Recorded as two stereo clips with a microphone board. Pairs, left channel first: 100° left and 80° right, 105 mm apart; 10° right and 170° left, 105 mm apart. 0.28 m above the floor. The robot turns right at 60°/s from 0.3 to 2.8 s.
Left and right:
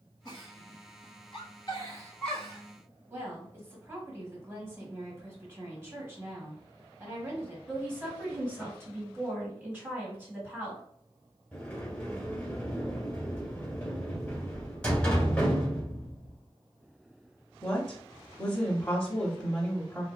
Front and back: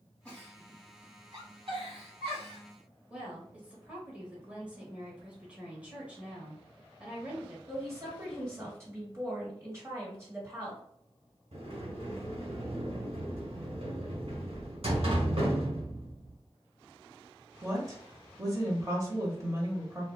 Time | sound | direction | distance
0.2 | a giggle | 65° left | 1.0 m
3.1 | a woman speaking | 125° right | 1.0 m
7.7 | a woman speaking | 140° right | 1.8 m
11.5 | a sliding door | straight behind | 1.3 m
17.6 | a woman speaking | 175° left | 1.0 m